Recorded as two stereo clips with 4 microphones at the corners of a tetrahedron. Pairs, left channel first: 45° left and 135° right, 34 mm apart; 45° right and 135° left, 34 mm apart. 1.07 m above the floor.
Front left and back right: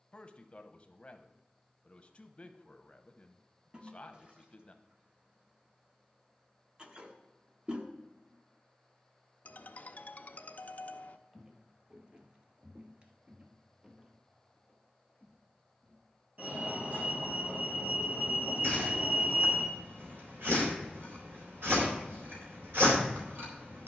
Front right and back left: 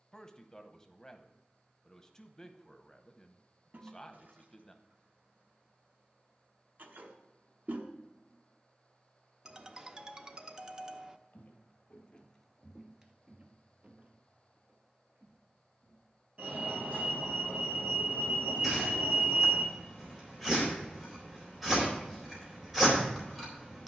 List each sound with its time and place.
0.1 s a man speaking: 15° left, 0.9 m
3.7 s a toilet flushing: 160° left, 1.1 m
9.4 s a ringtone: 75° left, 0.6 m
11.3 s footsteps: 75° right, 1.7 m; by 16.1 s 145° left, 3.5 m
16.4 s a fire alarm: 175° right, 4 m
18.6 s a whoosh: 135° right, 3.5 m